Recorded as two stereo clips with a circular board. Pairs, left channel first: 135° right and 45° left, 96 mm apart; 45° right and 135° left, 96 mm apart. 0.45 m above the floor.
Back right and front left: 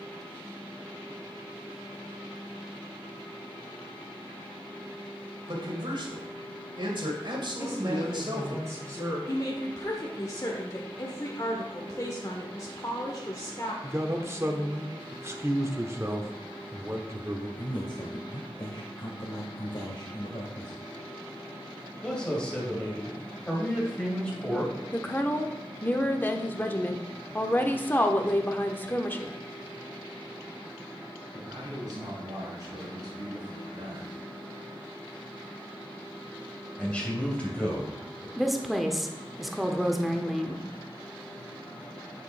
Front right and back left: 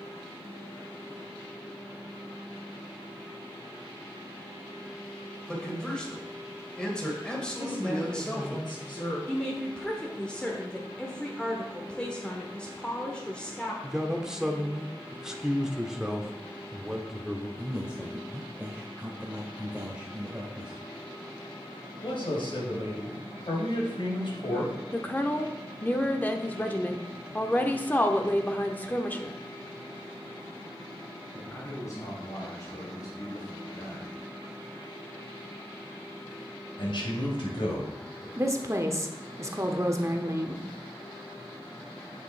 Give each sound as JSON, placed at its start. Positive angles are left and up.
{"t": 5.5, "sound": "a man speaking", "azimuth_deg": 35, "distance_m": 2.0}
{"t": 7.6, "sound": "a woman speaking", "azimuth_deg": -15, "distance_m": 4.0}
{"t": 9.3, "sound": "a woman speaking", "azimuth_deg": -120, "distance_m": 1.2}
{"t": 13.8, "sound": "a man speaking", "azimuth_deg": 60, "distance_m": 0.9}
{"t": 17.6, "sound": "a man speaking", "azimuth_deg": -150, "distance_m": 1.2}
{"t": 22.0, "sound": "a man speaking", "azimuth_deg": -55, "distance_m": 2.5}
{"t": 24.9, "sound": "a woman speaking", "azimuth_deg": -95, "distance_m": 0.7}
{"t": 31.3, "sound": "a man speaking", "azimuth_deg": 0, "distance_m": 3.0}
{"t": 36.8, "sound": "a man speaking", "azimuth_deg": -60, "distance_m": 2.5}
{"t": 38.4, "sound": "a woman speaking", "azimuth_deg": 135, "distance_m": 0.8}